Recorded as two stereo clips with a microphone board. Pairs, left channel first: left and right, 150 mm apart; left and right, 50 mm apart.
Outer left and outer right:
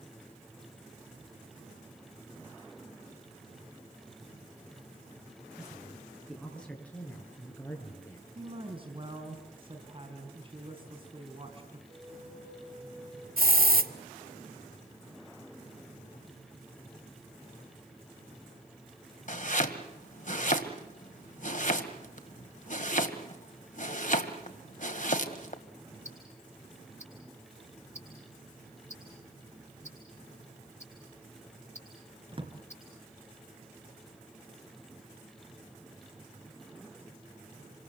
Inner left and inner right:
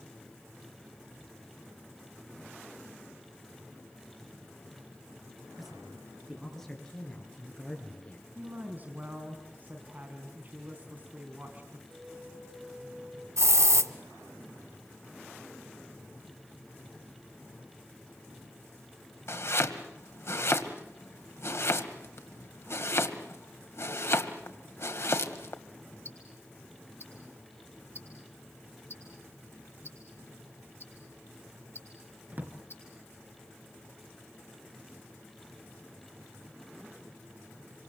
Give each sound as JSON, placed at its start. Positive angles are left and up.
{"t": 5.6, "sound": "a man speaking", "side_deg": -5, "distance_m": 8.0}
{"t": 8.3, "sound": "a woman speaking", "side_deg": -35, "distance_m": 4.0}
{"t": 11.9, "sound": "a flute", "side_deg": -35, "distance_m": 7.5}
{"t": 13.4, "sound": "a hiss", "side_deg": -80, "distance_m": 1.8}
{"t": 19.3, "sound": "chopping", "side_deg": 60, "distance_m": 2.0}
{"t": 26.1, "sound": "ticking", "side_deg": 50, "distance_m": 9.5}
{"t": 32.3, "sound": "a drawer", "side_deg": -35, "distance_m": 3.5}